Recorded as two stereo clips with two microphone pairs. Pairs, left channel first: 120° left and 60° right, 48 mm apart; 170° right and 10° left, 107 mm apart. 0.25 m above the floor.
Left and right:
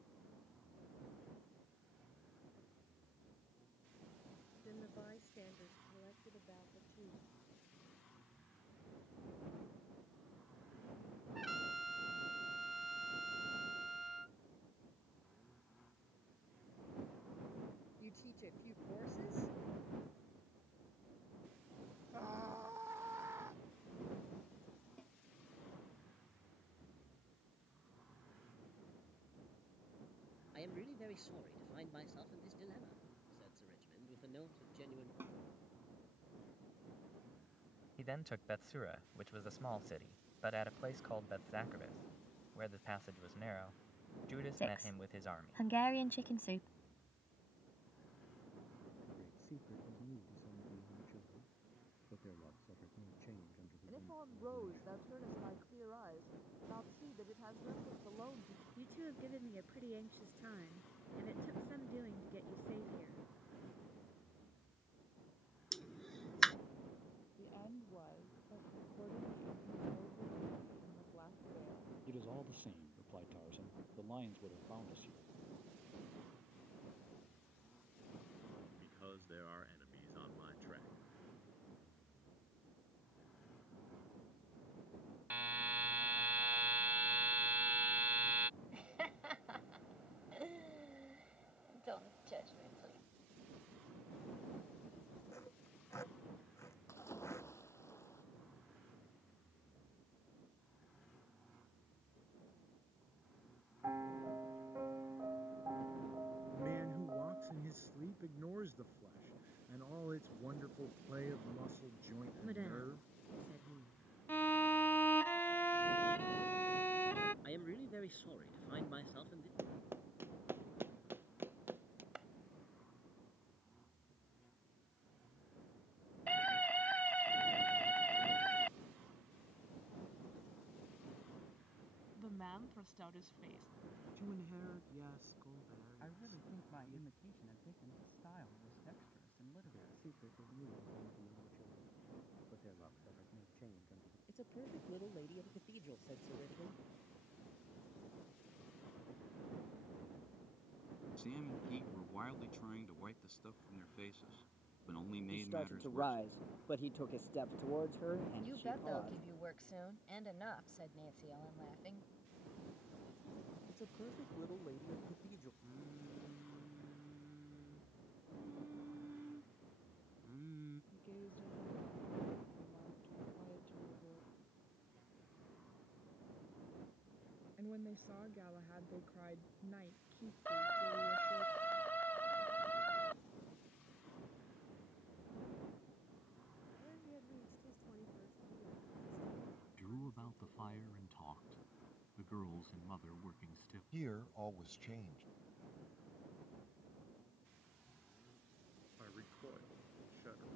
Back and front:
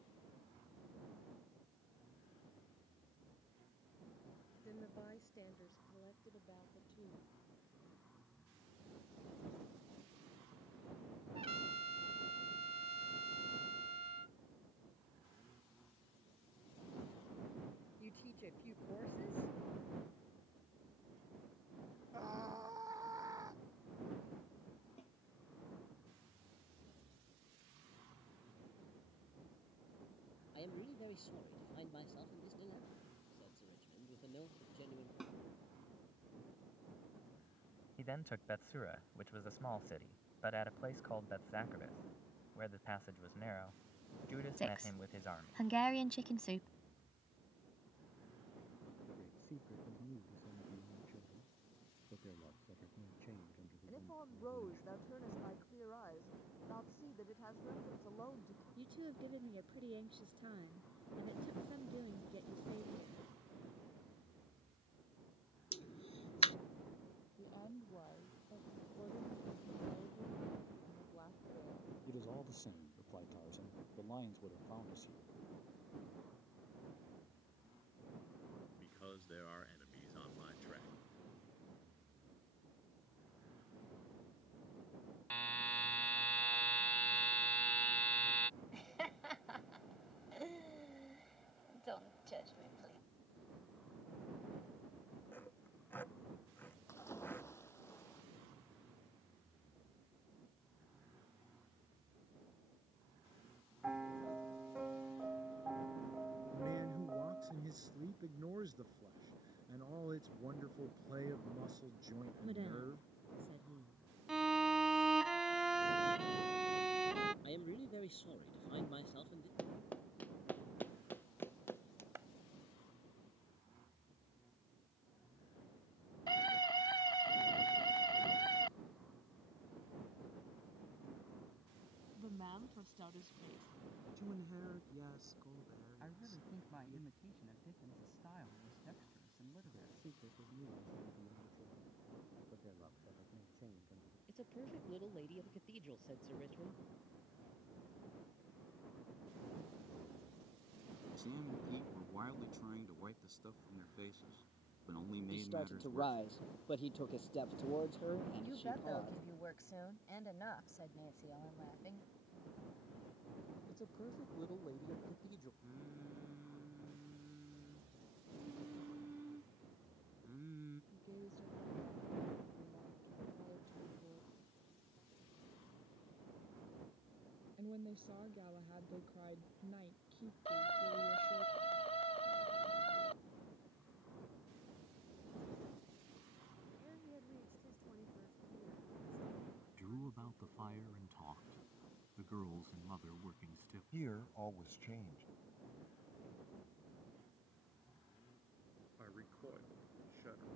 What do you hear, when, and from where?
4.6 s a woman speaking: 125° left; by 7.3 s 150° left
11.3 s a trumpet: 25° left
18.0 s a woman speaking: 120° left
22.1 s a scream: 45° right
25.0 s a snare drum: 165° right
30.5 s a man speaking: 135° right
35.2 s a snare drum: 75° right
38.0 s a man speaking: 160° right
44.6 s a woman speaking: 110° left
49.1 s a man speaking: 120° left
53.9 s a woman speaking: 100° right
58.8 s a woman speaking: 25° right
65.7 s a pop: 155° right
67.4 s a woman speaking: 135° left
72.1 s a man speaking: 115° right
78.8 s a man speaking: 90° right
85.3 s a buzzer: 100° right
88.7 s laughter: 85° right
95.3 s sawing: 120° left
96.9 s a splash: 125° left
103.8 s a piano: 70° right
106.5 s a man speaking: 40° right
112.4 s a woman speaking: 5° right
114.3 s a violin: 95° left
117.4 s a man speaking: 175° left
119.6 s running footsteps: 90° right; by 122.0 s 100° right
122.2 s a clap: 15° right
126.3 s a scream: 165° left
132.2 s a woman speaking: 10° left
134.2 s a woman speaking: 40° right
136.0 s a man speaking: 95° left
139.6 s a man speaking: 60° left
144.3 s a man speaking: 110° left
151.2 s a man speaking: 55° left
155.3 s a man speaking: 160° left
158.4 s a woman speaking: 170° left
163.7 s a man speaking: 140° left
165.6 s singing: 55° right
170.9 s a woman speaking: 70° left
177.6 s a woman speaking: 20° right
180.4 s a scream: 170° left
186.8 s a woman speaking: 80° left
189.8 s a man speaking: 75° left
193.9 s a man speaking: 170° right
199.0 s a man speaking: 55° right